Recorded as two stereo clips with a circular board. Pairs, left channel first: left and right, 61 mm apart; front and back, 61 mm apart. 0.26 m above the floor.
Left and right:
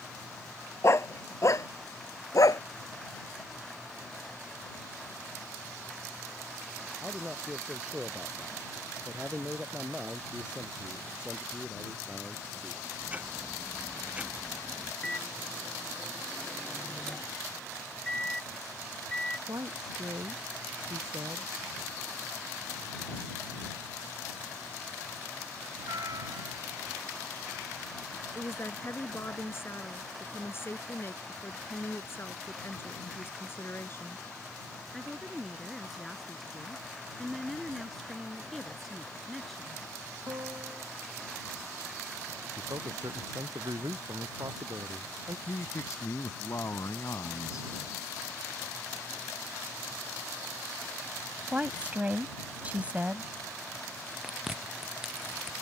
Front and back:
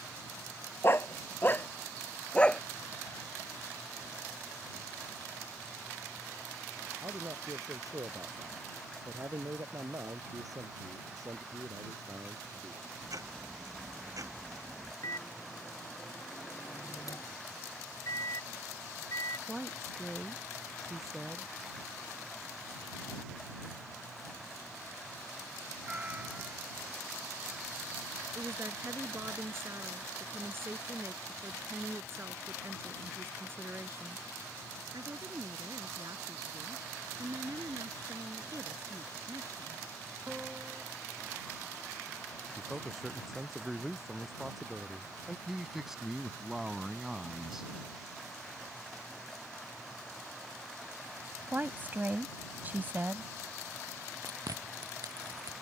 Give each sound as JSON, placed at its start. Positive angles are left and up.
{"t": 0.8, "sound": "a dog barking", "azimuth_deg": 50}
{"t": 7.0, "sound": "a man speaking", "azimuth_deg": -165}
{"t": 13.0, "sound": "ticking", "azimuth_deg": -160}
{"t": 15.0, "sound": "a microwave", "azimuth_deg": 15}
{"t": 19.5, "sound": "a woman speaking", "azimuth_deg": -90}
{"t": 25.8, "sound": "a cat meowing", "azimuth_deg": -115}
{"t": 28.4, "sound": "a woman speaking", "azimuth_deg": 135}
{"t": 34.9, "sound": "a woman speaking", "azimuth_deg": 180}
{"t": 40.3, "sound": "a piano", "azimuth_deg": -110}
{"t": 42.6, "sound": "a man speaking", "azimuth_deg": -90}
{"t": 45.5, "sound": "a man speaking", "azimuth_deg": 100}
{"t": 51.5, "sound": "a woman speaking", "azimuth_deg": -140}
{"t": 54.2, "sound": "chewing", "azimuth_deg": -175}